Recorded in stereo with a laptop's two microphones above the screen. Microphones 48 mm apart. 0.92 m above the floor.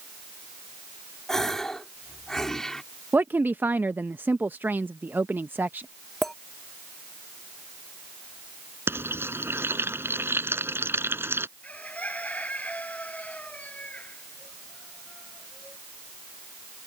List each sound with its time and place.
1.3 s a gasp: 10° left (ahead or behind)
3.1 s a woman speaking: 45° right (ahead or behind)
6.2 s a clink: 5° left (ahead or behind)
8.9 s frying: 60° right (ahead or behind)
11.6 s a bird: 35° left (ahead or behind)